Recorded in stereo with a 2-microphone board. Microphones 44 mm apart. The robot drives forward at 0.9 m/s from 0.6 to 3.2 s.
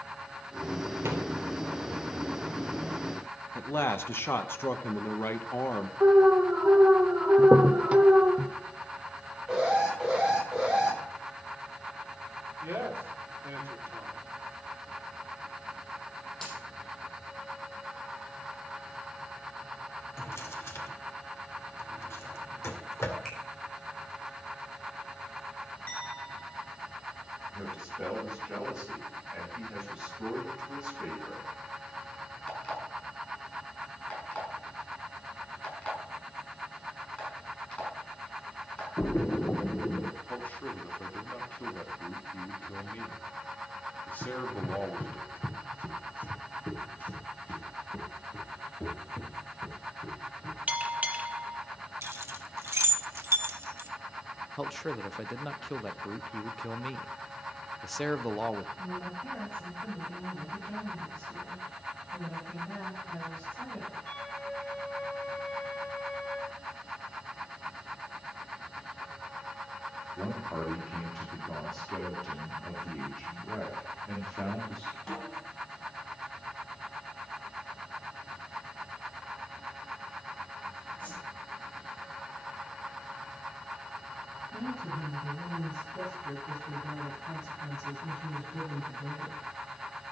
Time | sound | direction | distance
1.0 | a rattle | 80° right | 4 m
3.5 | a man speaking | 60° left (ahead or behind) | 0.9 m
6.0 | an alarm | 40° right (ahead or behind) | 1.8 m
7.4 | a crack | 30° right (ahead or behind) | 0.9 m
9.5 | an alarm | 10° right (ahead or behind) | 7 m
12.6 | a man speaking | 60° right (ahead or behind) | 2.5 m
16.4 | a dropped coin | 10° left (ahead or behind) | 6 m
20.2 | a drawer | 80° left | 2 m
23.2 | a finger snap | 10° left (ahead or behind) | 7.5 m
25.9 | a clink | 40° left (ahead or behind) | 7 m
27.5 | a man speaking | 15° right (ahead or behind) | 8 m
32.5 | an alarm clock | 25° left (ahead or behind) | 6.5 m
39.0 | a splash | 55° left (ahead or behind) | 1.0 m
40.3 | a man speaking | 40° left (ahead or behind) | 1.8 m
44.2 | running footsteps | 40° left (ahead or behind) | 1.6 m
50.7 | a bell | 35° right (ahead or behind) | 0.9 m
52.0 | keys jangling | 80° right | 1.1 m
54.6 | a man speaking | 5° left (ahead or behind) | 0.5 m
58.8 | a woman speaking | 20° left (ahead or behind) | 7 m
64.0 | a flute | 35° left (ahead or behind) | 5 m
70.2 | a man speaking | 10° left (ahead or behind) | 2.5 m
75.1 | a snare drum | 15° left (ahead or behind) | 5 m
81.0 | a whoosh | 35° left (ahead or behind) | 7 m
84.5 | a woman speaking | 10° left (ahead or behind) | 8 m